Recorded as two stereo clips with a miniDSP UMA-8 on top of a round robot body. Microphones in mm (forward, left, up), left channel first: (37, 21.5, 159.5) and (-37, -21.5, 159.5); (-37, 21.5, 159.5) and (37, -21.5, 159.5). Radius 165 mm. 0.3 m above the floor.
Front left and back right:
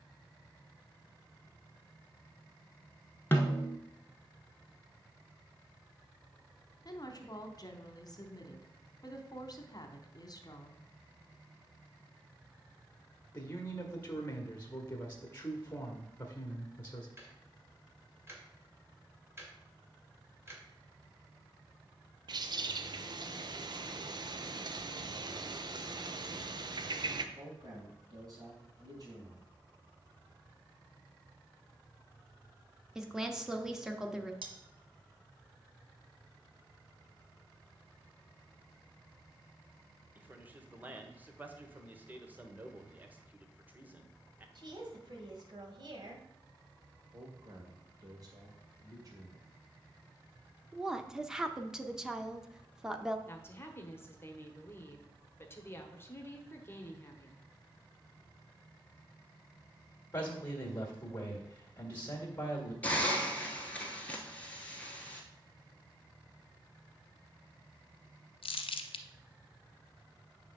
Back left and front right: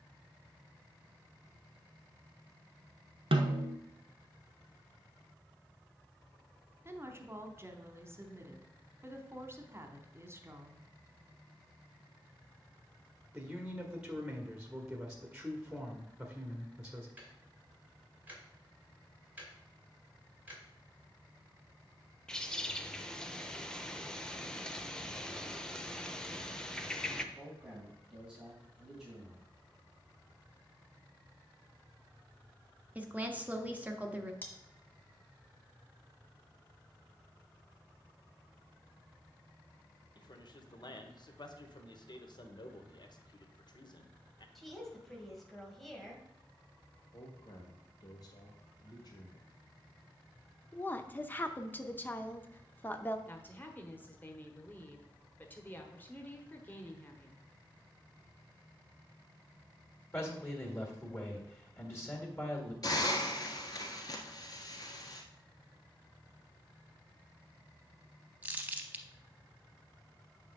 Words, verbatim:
And Archibald generally submitted, for the force of habit is strong. The union of the two remainders will give us the true form of human association. His glance slowly circled the room. He furnishes the land, sequestered from the estate of some noble he executed for treason. She is the prettiest girl here. Old Grandma dozed off in the dreamer. What has happened to the child? Thought Bella. Not to happiness, as they may believe, but to the opportunity for gaining happiness. Presently they left the way and descended by a li-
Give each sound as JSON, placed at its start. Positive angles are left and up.
{"t": 3.3, "sound": "a snare drum", "azimuth_deg": -40, "distance_m": 0.9}
{"t": 6.8, "sound": "a woman speaking", "azimuth_deg": 20, "distance_m": 1.3}
{"t": 13.3, "sound": "a man speaking", "azimuth_deg": 35, "distance_m": 1.5}
{"t": 17.2, "sound": "ticking", "azimuth_deg": -95, "distance_m": 2.5}
{"t": 22.3, "sound": "a bird", "azimuth_deg": -130, "distance_m": 0.9}
{"t": 27.4, "sound": "a man speaking", "azimuth_deg": -110, "distance_m": 3.0}
{"t": 33.0, "sound": "a woman speaking", "azimuth_deg": -75, "distance_m": 1.4}
{"t": 34.4, "sound": "cutlery clinking", "azimuth_deg": -140, "distance_m": 2.0}
{"t": 40.1, "sound": "a man speaking", "azimuth_deg": 145, "distance_m": 1.5}
{"t": 44.5, "sound": "a woman speaking", "azimuth_deg": -120, "distance_m": 2.5}
{"t": 47.1, "sound": "a man speaking", "azimuth_deg": 175, "distance_m": 2.0}
{"t": 50.7, "sound": "a woman speaking", "azimuth_deg": 140, "distance_m": 0.9}
{"t": 53.3, "sound": "a woman speaking", "azimuth_deg": 85, "distance_m": 1.5}
{"t": 60.1, "sound": "a man speaking", "azimuth_deg": 90, "distance_m": 2.0}
{"t": 62.8, "sound": "a hiss", "azimuth_deg": 100, "distance_m": 1.3}
{"t": 68.4, "sound": "crumpling", "azimuth_deg": 40, "distance_m": 0.5}